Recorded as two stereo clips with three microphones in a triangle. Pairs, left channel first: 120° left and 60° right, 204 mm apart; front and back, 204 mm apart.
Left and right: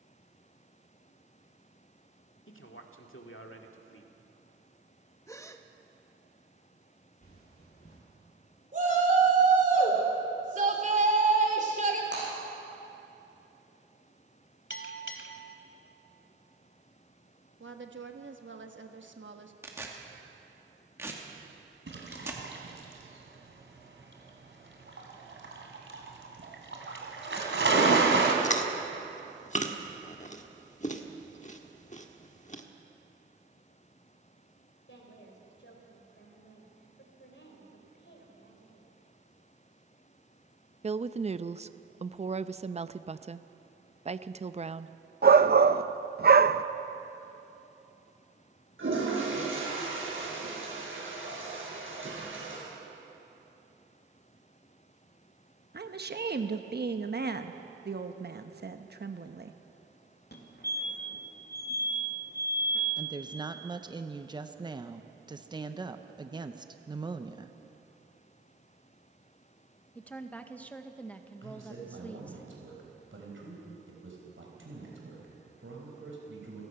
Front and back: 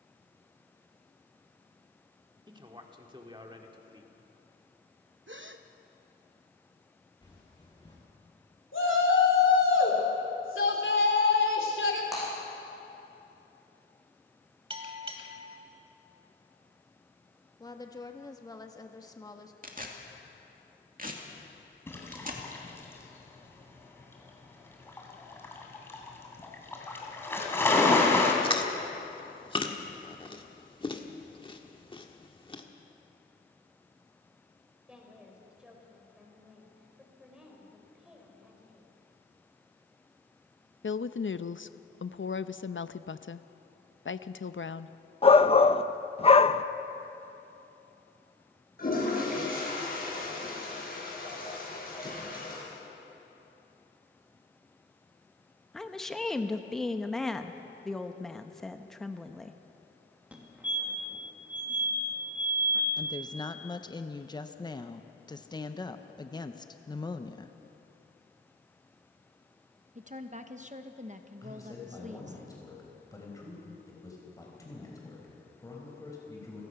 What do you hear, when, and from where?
2.5 s a man speaking: 115° left, 1.8 m
5.3 s a gasp: 165° right, 0.8 m
7.2 s footsteps: 70° left, 5.5 m
8.7 s a shout: 10° right, 3.5 m
12.1 s breaking glass: 90° right, 9 m
14.7 s a bell: 120° left, 1.4 m
17.6 s a woman speaking: 70° right, 1.4 m
19.6 s tearing paper: 135° right, 2 m
21.9 s a splash: 80° right, 3 m
28.4 s chewing: 65° left, 1.3 m
34.9 s a woman speaking: 95° left, 4 m
40.8 s a woman speaking: straight ahead, 0.6 m
45.2 s a shout: 55° right, 0.7 m
48.8 s a toilet flushing: 45° right, 6 m
55.7 s a woman speaking: 90° right, 0.9 m
60.3 s a fire alarm: 95° left, 2.5 m
63.0 s a woman speaking: 30° right, 0.8 m
70.0 s a woman speaking: 160° right, 1.0 m
71.4 s a man speaking: 75° right, 4 m